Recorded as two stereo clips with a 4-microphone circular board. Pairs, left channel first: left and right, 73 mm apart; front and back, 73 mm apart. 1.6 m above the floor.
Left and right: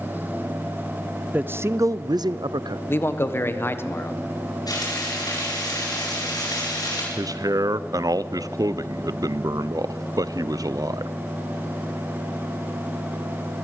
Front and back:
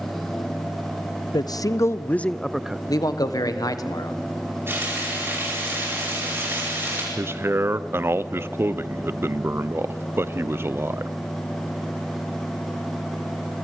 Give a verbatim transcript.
That single whizzing uppercut. We won't go very high tomorrow. His hair and all his clothing had been burned off, but he was alive.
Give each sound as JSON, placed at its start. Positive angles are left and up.
{"t": 1.3, "sound": "a man speaking", "azimuth_deg": -25, "distance_m": 0.6}
{"t": 2.9, "sound": "a man speaking", "azimuth_deg": 30, "distance_m": 1.4}
{"t": 4.7, "sound": "frying", "azimuth_deg": 120, "distance_m": 9.0}
{"t": 7.2, "sound": "a man speaking", "azimuth_deg": -125, "distance_m": 0.6}